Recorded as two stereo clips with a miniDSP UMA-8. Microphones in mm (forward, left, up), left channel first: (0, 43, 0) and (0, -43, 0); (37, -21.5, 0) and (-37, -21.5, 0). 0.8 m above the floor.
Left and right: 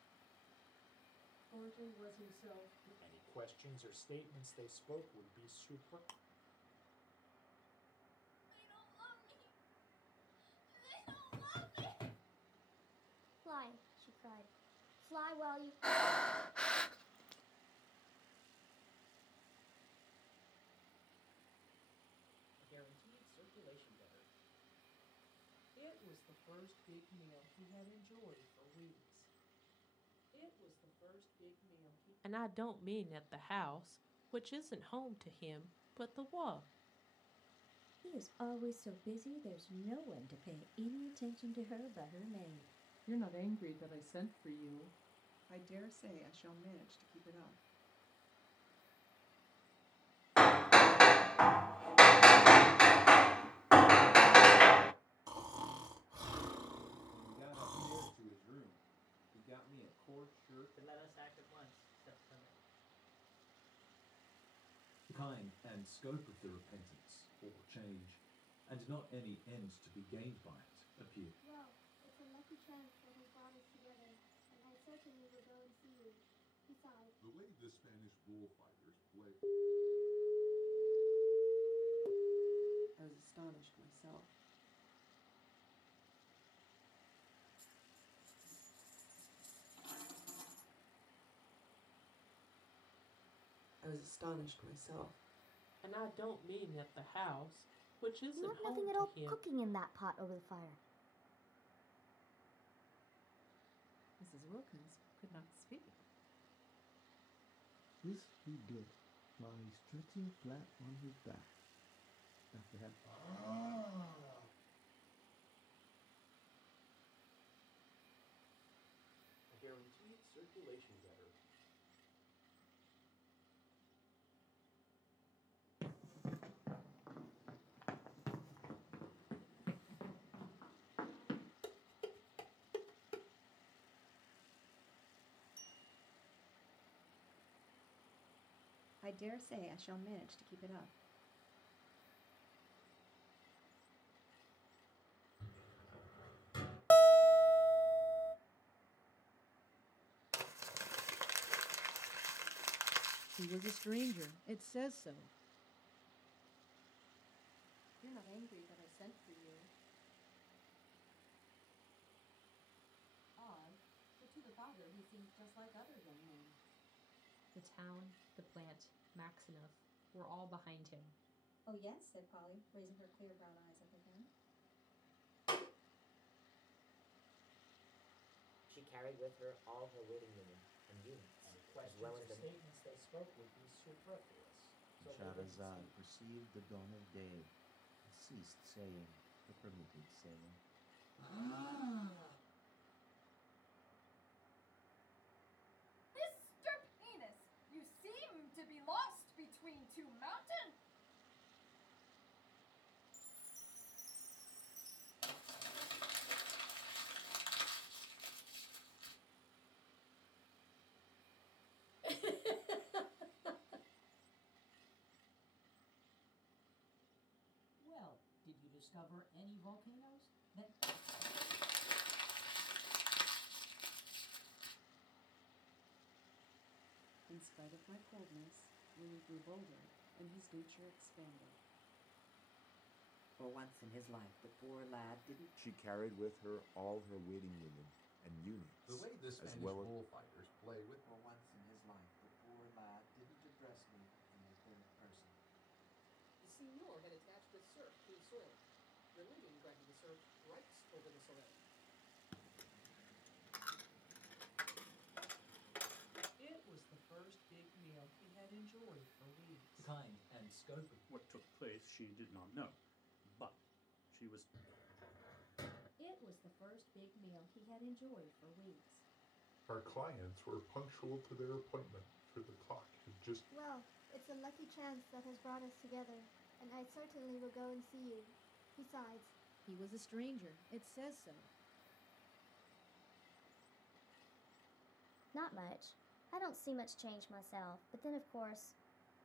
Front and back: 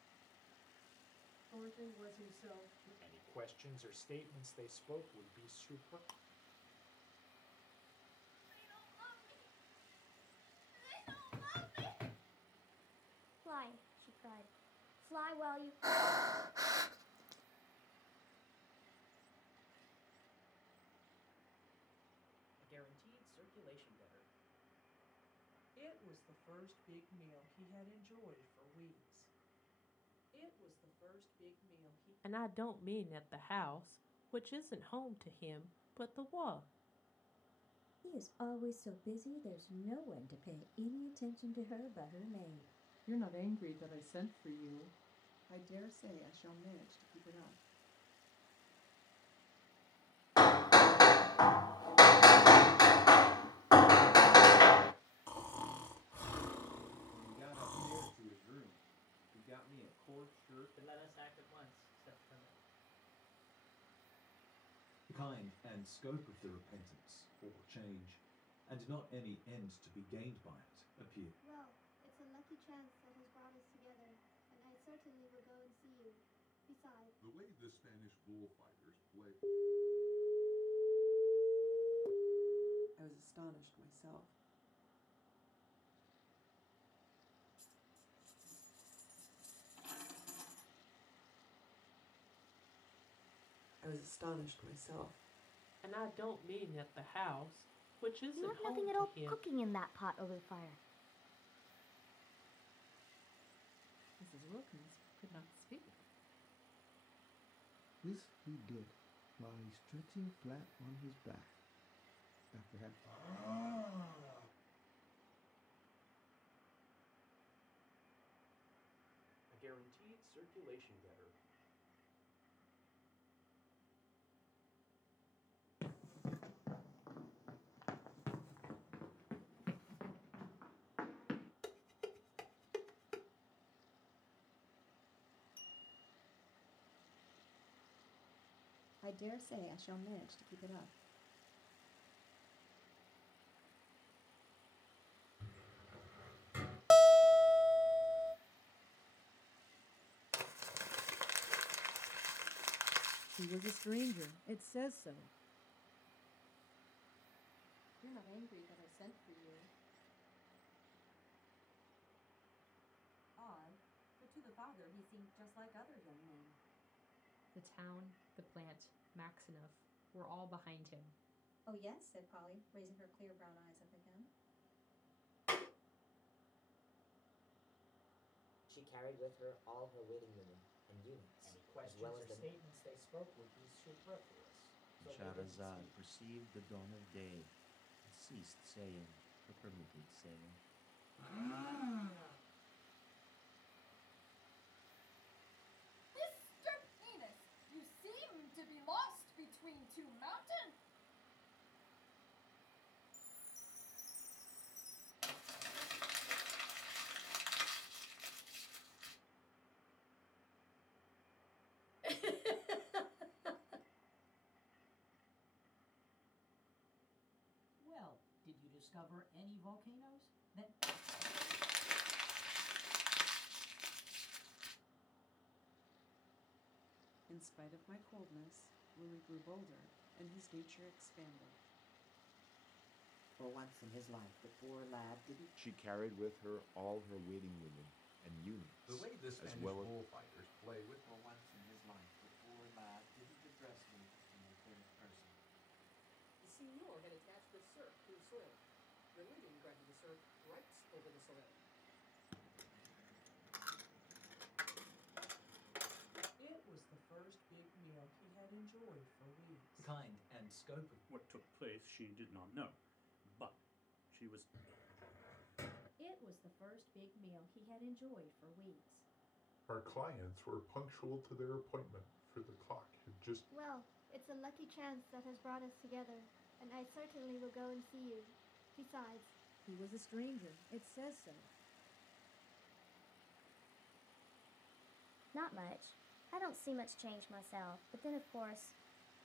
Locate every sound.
1.5 s a woman speaking: 90° left, 4 m
3.0 s a man speaking: 75° left, 2 m
6.1 s ticking: 30° left, 0.7 m
8.5 s crying: 70° left, 6 m
11.1 s knocking: 110° left, 2.0 m
13.4 s a woman speaking: 130° right, 1.1 m
15.8 s breathing: 165° left, 0.6 m
22.6 s a woman speaking: 85° left, 3 m
25.8 s a woman speaking: 75° left, 3.5 m
30.3 s a woman speaking: 90° left, 3.5 m
32.2 s a woman speaking: straight ahead, 0.7 m
38.0 s a woman speaking: 10° right, 1.0 m
43.1 s a woman speaking: 40° left, 1.0 m
45.5 s a woman speaking: 5° left, 1.7 m
50.4 s hammering: 10° left, 0.6 m
55.3 s snoring: 55° right, 1.7 m
57.1 s a man speaking: 60° left, 1.8 m
60.8 s a man speaking: 50° left, 2.5 m
65.1 s a man speaking: 65° left, 2 m
71.4 s a woman speaking: 95° left, 5 m
77.2 s a man speaking: 65° left, 5 m
79.4 s an alarm: straight ahead, 2.0 m
83.0 s a woman speaking: 130° right, 1.3 m
87.6 s a dropped coin: 95° left, 5.5 m
93.8 s a woman speaking: 130° right, 1.8 m
95.8 s a woman speaking: 70° left, 1.7 m
98.4 s a woman speaking: 70° right, 0.6 m
104.2 s a woman speaking: 50° left, 1.1 m
108.0 s a man speaking: 85° left, 0.7 m
113.0 s a blender: 60° left, 3.5 m
119.5 s a woman speaking: 105° left, 2.5 m
125.8 s running footsteps: 55° right, 1.9 m; by 131.5 s 80° left, 4 m
131.6 s dishes clattering: 85° left, 1.5 m
135.6 s a clink: 70° left, 6 m
139.0 s a woman speaking: 15° right, 1.3 m
145.4 s a cupboard door: 115° left, 2.5 m
146.9 s a guitar: 110° left, 0.5 m
150.3 s crumpling: 135° right, 0.7 m
153.4 s a woman speaking: 15° left, 0.5 m
158.0 s a woman speaking: 35° left, 1.7 m
163.4 s a woman speaking: 65° left, 4.5 m
167.6 s a woman speaking: 125° right, 1.0 m
171.7 s a woman speaking: 80° left, 5 m
175.5 s a clap: 65° left, 4.5 m
178.7 s a man speaking: 20° right, 2.0 m
181.4 s a man speaking: 80° left, 3.5 m
185.0 s a man speaking: 95° right, 1.3 m
191.2 s a blender: 65° left, 4.5 m
196.2 s a shout: 30° left, 1.3 m
203.1 s a chime: 45° right, 0.9 m
205.2 s crumpling: 95° left, 3 m
212.0 s a giggle: 80° left, 2.5 m
217.8 s a man speaking: 100° left, 5 m
220.8 s crumpling: 100° left, 1.2 m
227.3 s a woman speaking: 85° right, 1.2 m
233.4 s a man speaking: 25° left, 1.9 m
235.6 s a man speaking: 110° left, 0.6 m
238.9 s a man speaking: 75° left, 4.5 m
241.1 s a man speaking: 75° left, 5.5 m
246.4 s a man speaking: 50° left, 2.5 m
252.3 s a dropped coin: 145° left, 0.8 m
256.4 s a woman speaking: 5° left, 2 m
259.8 s a man speaking: 80° left, 3 m
261.1 s a man speaking: 130° left, 1.1 m
264.5 s a cupboard door: 45° left, 0.9 m
266.0 s a woman speaking: 110° left, 1.4 m
269.7 s a man speaking: 50° left, 2.5 m
273.5 s a woman speaking: 115° left, 1.2 m
279.7 s a woman speaking: straight ahead, 0.8 m
285.3 s a woman speaking: 130° left, 0.7 m